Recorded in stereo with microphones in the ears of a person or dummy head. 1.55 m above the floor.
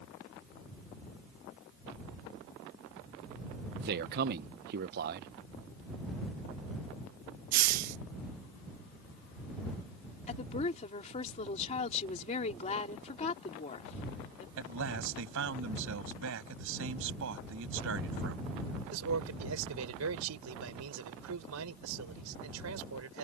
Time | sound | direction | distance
3.8 | a man speaking | 50° right (ahead or behind) | ?
7.5 | a hiss | 40° right (ahead or behind) | ?
10.3 | a woman speaking | 40° left (ahead or behind) | ?
14.6 | a man speaking | 75° right (ahead or behind) | ?
18.9 | a man speaking | 85° right | ?